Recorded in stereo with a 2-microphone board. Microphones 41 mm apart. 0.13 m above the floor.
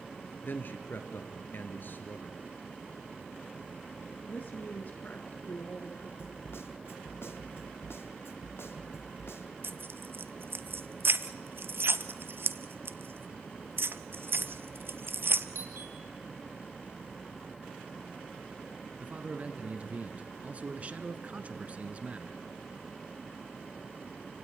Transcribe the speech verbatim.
Then she crept up on Candy's shoulder. This means practically all the time. The father of Anthony intervened, also where the shadow of controversy in his manner.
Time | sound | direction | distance
0.4 | a man speaking | 55° left (ahead or behind) | 1.9 m
4.3 | a woman speaking | 45° left (ahead or behind) | 1.9 m
6.2 | a snare drum | 70° left (ahead or behind) | 1.8 m
9.6 | tearing paper | 65° right (ahead or behind) | 0.8 m
15.6 | a doorbell | 70° right (ahead or behind) | 4.5 m
19.0 | a man speaking | 35° right (ahead or behind) | 1.3 m